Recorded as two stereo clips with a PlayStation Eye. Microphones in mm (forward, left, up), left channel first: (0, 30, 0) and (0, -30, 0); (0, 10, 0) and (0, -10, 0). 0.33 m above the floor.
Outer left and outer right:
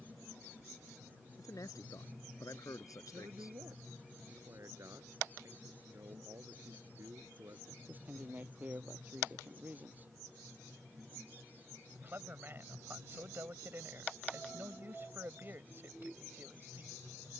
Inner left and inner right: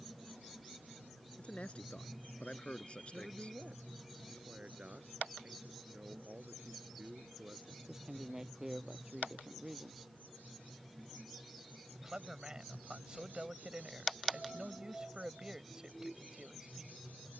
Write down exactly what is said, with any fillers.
It's a nasty thought, but I've heard of such Never do things, what? inquired Josh, anxious to know all that she should do so as to This can be made clear by three different reasons. A clever man, upon so delicate an errand, has no use for a beard save to conceal his deeds.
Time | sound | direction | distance
1.4 | a man speaking | 70° left (ahead or behind) | ?
3.1 | a man speaking | 60° right (ahead or behind) | ?
7.9 | a man speaking | 30° right (ahead or behind) | ?
11.9 | a man speaking | 40° right (ahead or behind) | ?